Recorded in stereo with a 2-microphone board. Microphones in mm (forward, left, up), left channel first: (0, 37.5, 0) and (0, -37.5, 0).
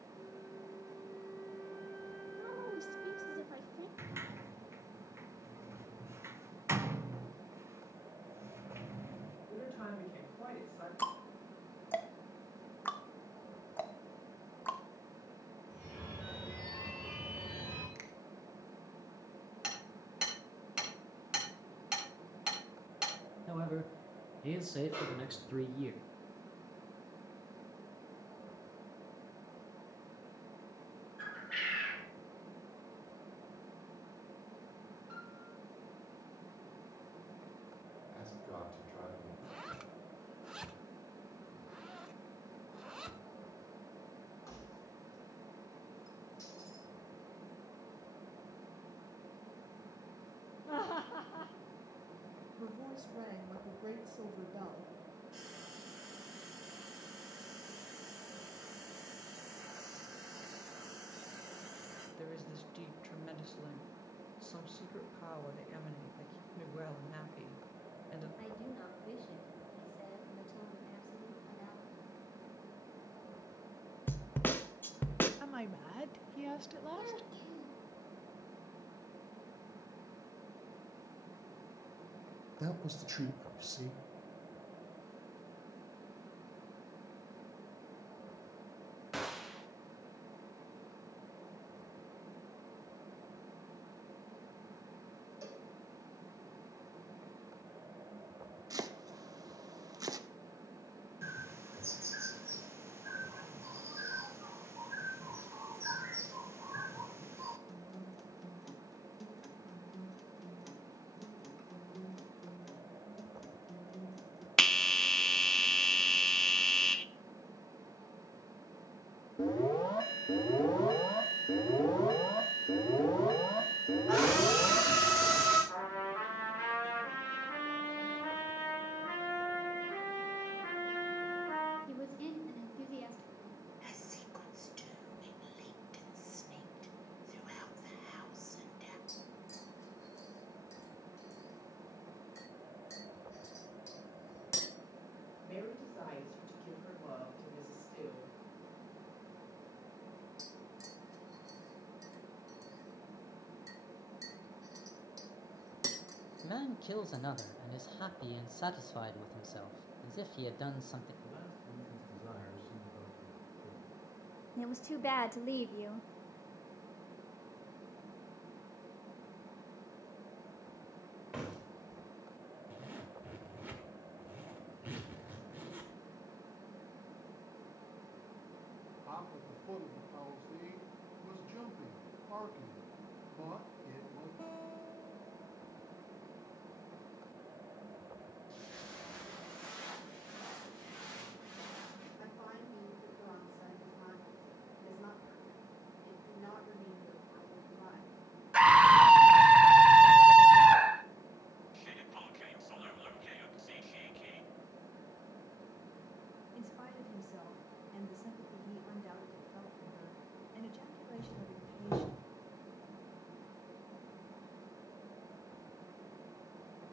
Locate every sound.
0.1 s a flute: 10° left (ahead or behind), 4.5 m
2.4 s a woman speaking: 65° right (ahead or behind), 0.8 m
4.0 s a sliding door: 40° right (ahead or behind), 0.5 m
9.5 s a woman speaking: 20° left (ahead or behind), 7.5 m
11.0 s ticking: 30° left (ahead or behind), 0.9 m
15.7 s a phone ringing: 25° left (ahead or behind), 8 m
17.9 s a finger snap: 40° right (ahead or behind), 1.2 m
19.6 s hammering: 10° right (ahead or behind), 4.5 m
23.5 s a man speaking: 10° right (ahead or behind), 0.9 m
24.9 s a snare drum: 35° left (ahead or behind), 8.5 m
31.2 s a bird: 10° left (ahead or behind), 9.5 m
35.1 s a piano: 20° right (ahead or behind), 5 m
38.1 s a man speaking: 15° left (ahead or behind), 5 m
39.4 s a zipper: 10° right (ahead or behind), 0.7 m
44.5 s keys jangling: 50° left (ahead or behind), 4.5 m
50.7 s laughter: 60° left (ahead or behind), 0.6 m
52.6 s a woman speaking: 85° right, 1.6 m
55.3 s frying: 10° right (ahead or behind), 5 m
62.2 s a woman speaking: 15° left (ahead or behind), 1.2 m
68.4 s a woman speaking: 20° left (ahead or behind), 3 m
74.1 s a snare drum: 30° left (ahead or behind), 0.6 m
75.4 s a woman speaking: 10° right (ahead or behind), 0.6 m
77.0 s a child speaking: 75° right (ahead or behind), 1.3 m
82.6 s a man speaking: 55° right (ahead or behind), 1.2 m
89.1 s a gunshot: 5° right (ahead or behind), 0.8 m
95.4 s a cowbell: 45° right (ahead or behind), 1.7 m
98.7 s chopping: 60° right (ahead or behind), 0.6 m
101.2 s a bird: 35° right (ahead or behind), 0.7 m
107.7 s a guitar: centre (ahead or behind), 1.3 m
114.6 s a bell: 5° left (ahead or behind), 0.5 m
119.4 s an alarm: 70° left (ahead or behind), 1.6 m
124.1 s a scream: centre (ahead or behind), 3.5 m
125.7 s a trumpet: 45° left (ahead or behind), 7.5 m
131.9 s a woman speaking: 20° left (ahead or behind), 1.1 m
133.8 s whispering: 5° left (ahead or behind), 1.6 m
139.1 s tapping: 45° left (ahead or behind), 3 m
145.4 s a woman speaking: 20° left (ahead or behind), 7.5 m
150.4 s tapping: 55° right (ahead or behind), 1.4 m
156.4 s a man speaking: 85° left, 0.7 m
161.2 s a man speaking: 20° left (ahead or behind), 4 m
164.6 s a woman speaking: 35° left (ahead or behind), 0.6 m
171.3 s a door slam: 5° right (ahead or behind), 5 m
172.7 s a zipper: 25° right (ahead or behind), 1.5 m
179.1 s a man speaking: 30° right (ahead or behind), 2 m
184.4 s a guitar: 25° left (ahead or behind), 2.5 m
188.5 s footsteps: 15° left (ahead or behind), 2.5 m; by 192.1 s 20° left (ahead or behind), 5.5 m
192.2 s a woman speaking: 45° left (ahead or behind), 5 m
198.5 s a scream: 15° right (ahead or behind), 0.6 m
201.7 s whispering: centre (ahead or behind), 1.4 m
206.6 s a woman speaking: 5° right (ahead or behind), 1.9 m
211.2 s a doorbell: 50° left (ahead or behind), 1.9 m